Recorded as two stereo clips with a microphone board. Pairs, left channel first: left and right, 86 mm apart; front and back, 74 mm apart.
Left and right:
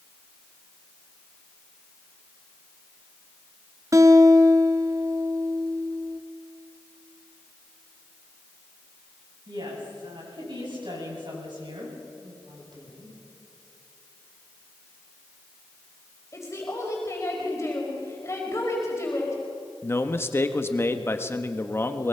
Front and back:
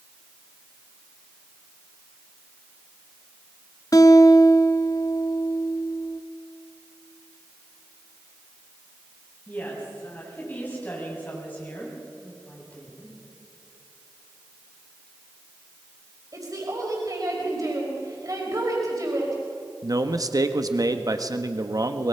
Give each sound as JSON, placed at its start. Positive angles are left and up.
{"t": 3.9, "sound": "a guitar", "azimuth_deg": -40, "distance_m": 1.0}
{"t": 9.5, "sound": "a woman speaking", "azimuth_deg": -65, "distance_m": 7.5}
{"t": 16.3, "sound": "a woman speaking", "azimuth_deg": 145, "distance_m": 4.5}
{"t": 19.8, "sound": "a man speaking", "azimuth_deg": 150, "distance_m": 1.2}